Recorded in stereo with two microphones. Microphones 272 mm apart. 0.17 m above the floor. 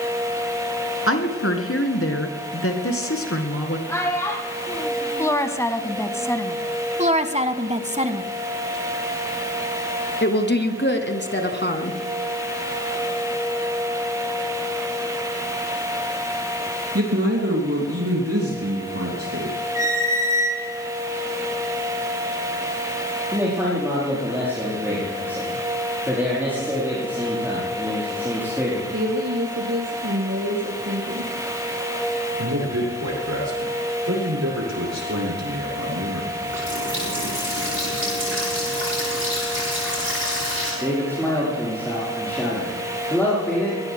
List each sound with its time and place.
1.1 s a woman speaking: 55° left (ahead or behind), 2 m
3.9 s a child speaking: 10° left (ahead or behind), 4 m
5.2 s a woman speaking: 10° left (ahead or behind), 1.2 m
7.0 s a woman speaking: 25° right (ahead or behind), 1.1 m
10.2 s a woman speaking: 40° left (ahead or behind), 1.5 m
16.9 s a man speaking: 60° right (ahead or behind), 3 m
19.8 s a squeak: 30° left (ahead or behind), 2 m
23.3 s a man speaking: 5° right (ahead or behind), 6 m
28.9 s a woman speaking: 60° right (ahead or behind), 5 m
32.4 s a man speaking: 75° right (ahead or behind), 7.5 m
36.3 s a running tap: 50° right (ahead or behind), 9.5 m
40.8 s a man speaking: 10° left (ahead or behind), 6.5 m